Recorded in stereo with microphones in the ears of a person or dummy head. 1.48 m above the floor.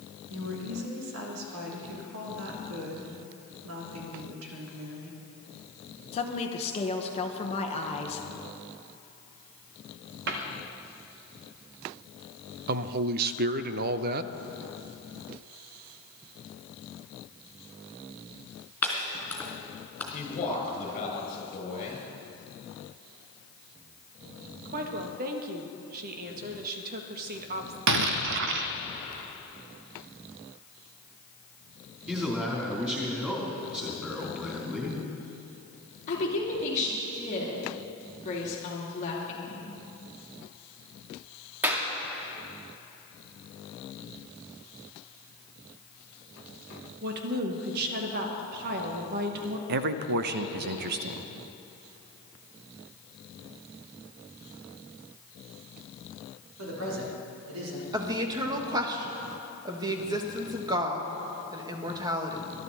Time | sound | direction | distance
0.3 | a woman speaking | 85° right | 3 m
6.1 | a woman speaking | 35° left (ahead or behind) | 1.7 m
10.3 | a cupboard door | 55° right (ahead or behind) | 1.5 m
12.7 | a man speaking | 50° right (ahead or behind) | 0.6 m
18.8 | chopping | 10° left (ahead or behind) | 3 m
20.1 | a man speaking | 40° left (ahead or behind) | 6.5 m
24.6 | a woman speaking | 50° right (ahead or behind) | 1.5 m
27.9 | an explosion | 65° right (ahead or behind) | 0.7 m
32.1 | a man speaking | 5° right (ahead or behind) | 3.5 m
36.1 | a woman speaking | 40° left (ahead or behind) | 3 m
41.6 | a clap | 10° right (ahead or behind) | 2.0 m
47.0 | a woman speaking | 55° right (ahead or behind) | 1.9 m
49.7 | a man speaking | 55° right (ahead or behind) | 0.9 m
56.6 | a man speaking | 80° right | 4 m
57.9 | a woman speaking | 20° right (ahead or behind) | 1.6 m